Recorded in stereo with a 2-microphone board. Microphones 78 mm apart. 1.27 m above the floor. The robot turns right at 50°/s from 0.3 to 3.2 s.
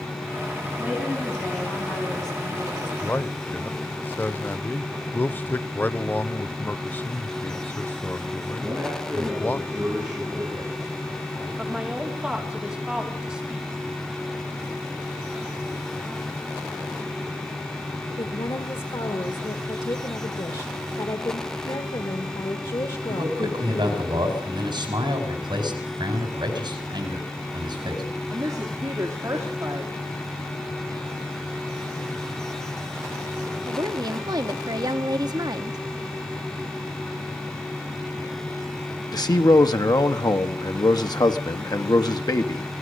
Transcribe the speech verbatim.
Right, yeah. seven ninety-eight. We'll stick right along with Merkerson and six on the way. Block. But my own thoughts it is folly to speak. If one of his followers had partaken of a dish that had been prepared for him by a Jewish girl, he quickly about the law, and then a smile replaced the frown of righteous anger on his face. And this is Peter's first fight. A worthy employment for a young lady's mind. To see Rose in her own home, and Rose's husband, and Rose's baby,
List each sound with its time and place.
0.8 s a woman speaking: 30° right, 9 m; by 2.9 s 80° left, 9 m
3.0 s a man speaking: 30° left (ahead or behind), 0.6 m; by 9.6 s 25° left (ahead or behind), 0.6 m
8.6 s a man speaking: 10° right (ahead or behind), 10 m
11.6 s a woman speaking: 5° right (ahead or behind), 3 m
18.2 s a woman speaking: 80° left, 1.7 m
23.1 s a man speaking: 75° right (ahead or behind), 5 m
28.3 s a woman speaking: 45° right (ahead or behind), 3 m
33.7 s a woman speaking: 60° right (ahead or behind), 0.8 m
39.1 s a man speaking: 60° left (ahead or behind), 1.2 m